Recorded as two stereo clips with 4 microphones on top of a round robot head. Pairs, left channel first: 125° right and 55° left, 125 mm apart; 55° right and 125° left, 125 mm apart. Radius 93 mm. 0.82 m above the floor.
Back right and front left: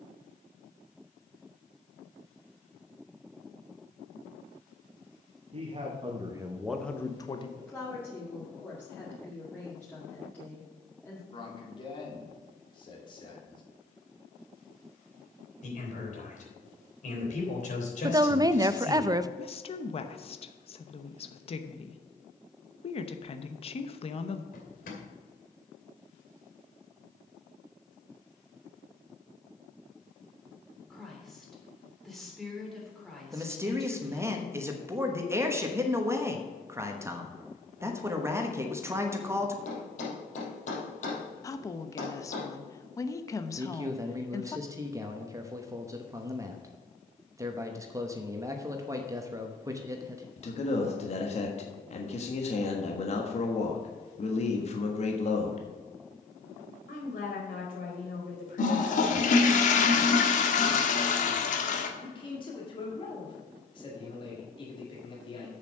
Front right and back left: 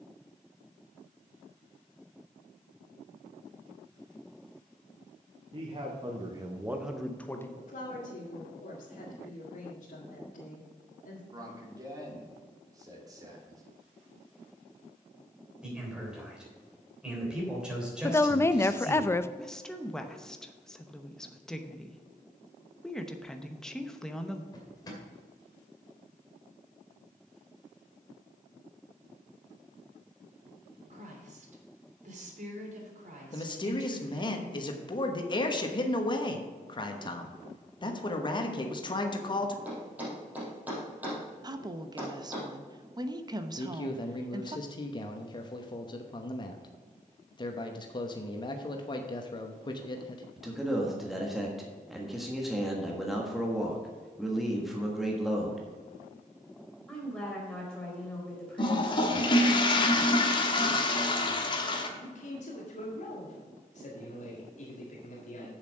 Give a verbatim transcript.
He had under him one hundred twenty. Flower table, of course, had to be arranged on that day. And drunk again, said Sens. The Emperor died, and the people chose Justin. But they'll remain there forever if... Mister West, said Louise with dignity, we are depending chiefly on the... Christ, the Spirit of Christ. The mysterious man is aboard the airship hidden away, cried Tom. That's what Eradicate was trying to call to... Papa will get us one when he comes D Q home. D Q then removes his tea gown and carefully folds it upon the mat, thereby disclosing the immaculate white death robe which it had... Took an oath to that effect, and kissing his hand, I went out for a walk, relieved from a great load. I'm glad I'm not driving over the previous. You came to it through a robe, said the young lady, eagerly picking up the item.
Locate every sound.
5.5 s a man speaking: 85° left, 1.8 m; by 7.5 s 115° right, 1.3 m
7.6 s a woman speaking: 50° right, 2 m
11.3 s a man speaking: 175° right, 3 m
15.6 s a man speaking: 150° right, 3.5 m
18.0 s a woman speaking: 5° left, 0.5 m
19.4 s a woman speaking: 140° right, 0.9 m
24.5 s a drawer: 115° right, 2.5 m
30.9 s a woman speaking: 145° left, 3.5 m
33.3 s a man speaking: 10° right, 1.2 m
39.6 s a thud: 155° right, 4.5 m
41.4 s a woman speaking: 175° left, 0.8 m
43.6 s a man speaking: 5° right, 1.0 m
50.4 s a man speaking: 145° right, 1.5 m
56.9 s a woman speaking: 140° right, 4 m
58.6 s a toilet flushing: 105° right, 1.4 m
62.0 s a man speaking: 75° right, 2 m